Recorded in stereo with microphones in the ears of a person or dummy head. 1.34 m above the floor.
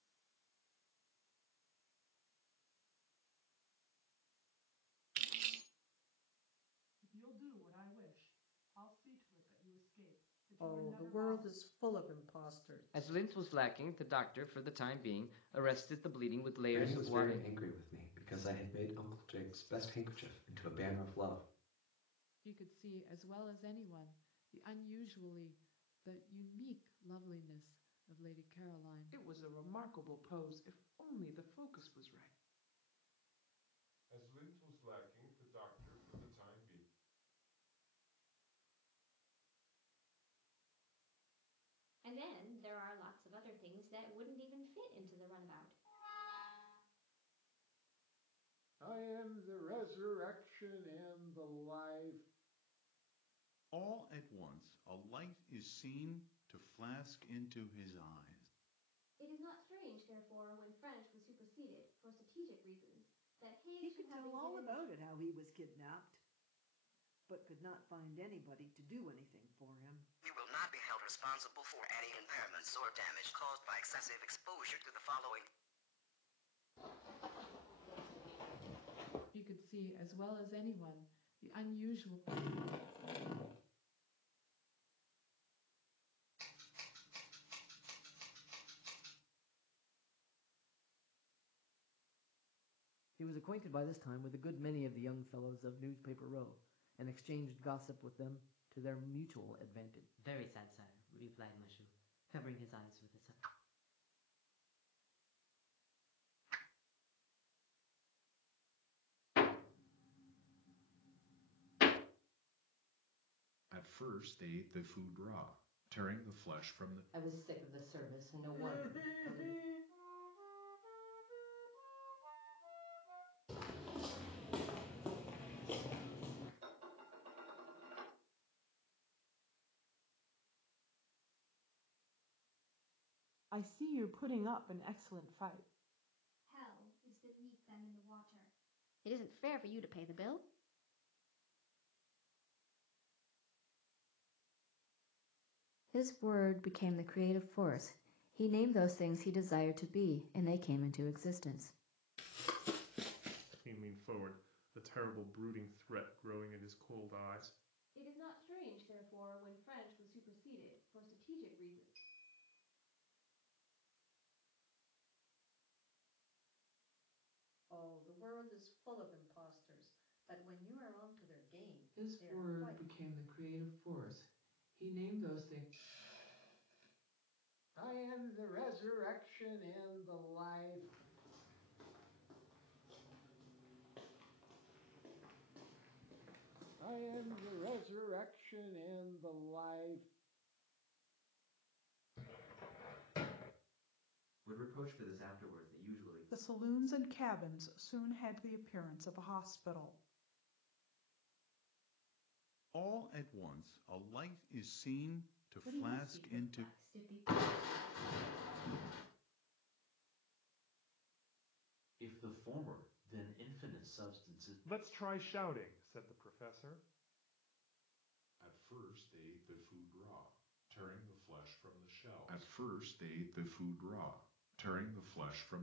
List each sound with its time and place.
5.2 s keys jangling: 40° right (ahead or behind), 0.5 m
7.0 s a woman speaking: 15° right (ahead or behind), 8 m
10.6 s a woman speaking: 65° left (ahead or behind), 1.6 m
12.9 s a man speaking: 60° left (ahead or behind), 1.0 m
16.7 s a man speaking: 55° left (ahead or behind), 4.5 m
22.4 s a woman speaking: 55° left (ahead or behind), 1.0 m
29.1 s a woman speaking: 70° left (ahead or behind), 1.5 m
34.1 s a man speaking: 45° right (ahead or behind), 8 m
35.8 s chewing: 20° right (ahead or behind), 6 m
42.0 s a woman speaking: 35° right (ahead or behind), 2.5 m
45.9 s a squeak: 25° left (ahead or behind), 1.7 m
48.8 s a man speaking: 15° right (ahead or behind), 2.5 m
53.7 s a man speaking: 45° left (ahead or behind), 1.1 m
59.2 s a woman speaking: 20° right (ahead or behind), 5 m
63.8 s a woman speaking: 35° right (ahead or behind), 1.0 m
70.2 s a man speaking: 65° left (ahead or behind), 0.8 m
76.8 s running footsteps: 20° left (ahead or behind), 2 m; by 79.2 s 15° left (ahead or behind), 1.4 m
79.3 s a woman speaking: 60° left (ahead or behind), 2 m
82.3 s dripping: 20° left (ahead or behind), 1.2 m
86.4 s scissors: 10° right (ahead or behind), 6.5 m
93.2 s a man speaking: 45° left (ahead or behind), 0.6 m
100.2 s a man speaking: 70° left (ahead or behind), 1.1 m
103.4 s a whoosh: 60° right (ahead or behind), 0.7 m
109.4 s hammering: 50° left (ahead or behind), 1.6 m
113.7 s a man speaking: 55° right (ahead or behind), 1.4 m
117.1 s a woman speaking: 20° right (ahead or behind), 4 m
118.5 s laughter: 30° left (ahead or behind), 3 m
119.9 s a flute: 20° right (ahead or behind), 2 m
123.5 s footsteps: centre (ahead or behind), 1.8 m; by 126.5 s 15° left (ahead or behind), 1.4 m
126.6 s dishes clattering: 35° right (ahead or behind), 4.5 m
133.5 s a woman speaking: 20° right (ahead or behind), 0.9 m
136.5 s a woman speaking: 35° right (ahead or behind), 7.5 m
139.1 s a woman speaking: 75° left (ahead or behind), 0.6 m
145.9 s a woman speaking: 40° left (ahead or behind), 0.7 m
152.2 s running footsteps: 30° left (ahead or behind), 1.4 m; by 153.6 s 15° right (ahead or behind), 1.7 m
153.7 s a man speaking: 45° right (ahead or behind), 1.0 m
157.9 s a woman speaking: 60° left (ahead or behind), 3 m
161.9 s a clink: 30° right (ahead or behind), 9 m
167.7 s a woman speaking: centre (ahead or behind), 5.5 m
172.0 s a woman speaking: 45° right (ahead or behind), 5 m
175.7 s a hiss: 40° right (ahead or behind), 6 m
177.8 s a man speaking: 70° left (ahead or behind), 5 m
180.8 s footsteps: 5° left (ahead or behind), 5 m; by 187.8 s 25° right (ahead or behind), 1.4 m
186.8 s a man speaking: 30° right (ahead or behind), 0.9 m
192.2 s a cupboard door: 20° left (ahead or behind), 0.7 m
194.5 s a man speaking: 55° right (ahead or behind), 8.5 m
196.3 s a woman speaking: 75° left (ahead or behind), 1.1 m
202.7 s a man speaking: 40° left (ahead or behind), 0.7 m
205.7 s a woman speaking: 40° right (ahead or behind), 1.9 m
207.3 s crushing: 75° left (ahead or behind), 2.5 m
212.0 s a man speaking: 20° right (ahead or behind), 5 m
214.7 s a man speaking: 10° left (ahead or behind), 1.0 m
218.4 s a man speaking: 25° right (ahead or behind), 3.5 m
222.3 s a man speaking: 65° right (ahead or behind), 1.6 m